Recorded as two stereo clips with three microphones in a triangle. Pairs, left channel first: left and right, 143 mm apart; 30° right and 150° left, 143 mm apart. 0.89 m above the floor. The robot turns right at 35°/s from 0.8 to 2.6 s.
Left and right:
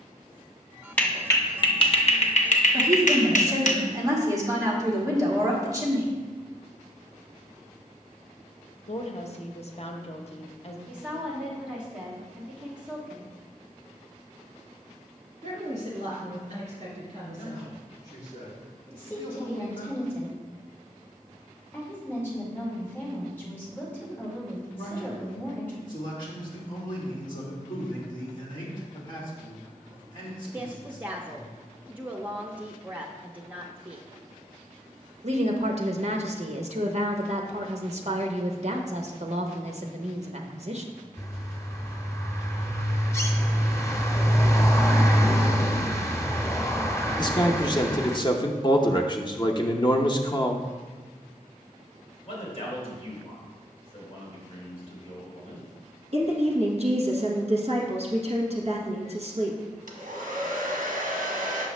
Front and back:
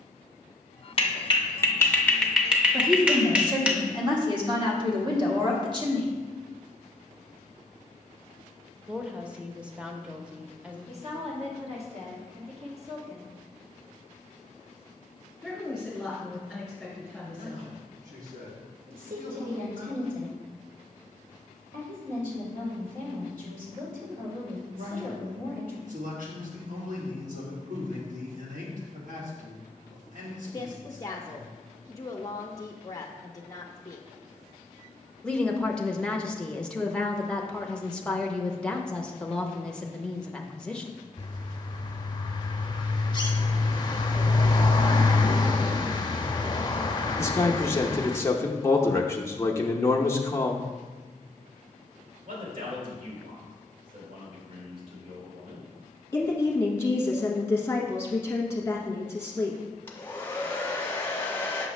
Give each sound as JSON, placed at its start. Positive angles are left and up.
{"t": 1.0, "sound": "a clap", "azimuth_deg": 10, "distance_m": 0.6}
{"t": 2.7, "sound": "a woman speaking", "azimuth_deg": -155, "distance_m": 1.4}
{"t": 8.9, "sound": "a woman speaking", "azimuth_deg": 70, "distance_m": 0.7}
{"t": 10.9, "sound": "a woman speaking", "azimuth_deg": -170, "distance_m": 1.8}
{"t": 15.4, "sound": "a woman speaking", "azimuth_deg": -125, "distance_m": 3.0}
{"t": 17.4, "sound": "a man speaking", "azimuth_deg": 150, "distance_m": 2.0}
{"t": 18.9, "sound": "a woman speaking", "azimuth_deg": 165, "distance_m": 2.5}
{"t": 24.8, "sound": "a man speaking", "azimuth_deg": 145, "distance_m": 1.8}
{"t": 30.5, "sound": "a woman speaking", "azimuth_deg": -25, "distance_m": 0.5}
{"t": 35.2, "sound": "a woman speaking", "azimuth_deg": -115, "distance_m": 0.7}
{"t": 41.2, "sound": "a bird", "azimuth_deg": 20, "distance_m": 0.7}
{"t": 47.2, "sound": "a man speaking", "azimuth_deg": 35, "distance_m": 0.5}
{"t": 52.2, "sound": "a man speaking", "azimuth_deg": 135, "distance_m": 2.5}
{"t": 56.1, "sound": "a woman speaking", "azimuth_deg": -95, "distance_m": 1.2}
{"t": 59.9, "sound": "a hair dryer", "azimuth_deg": -105, "distance_m": 1.0}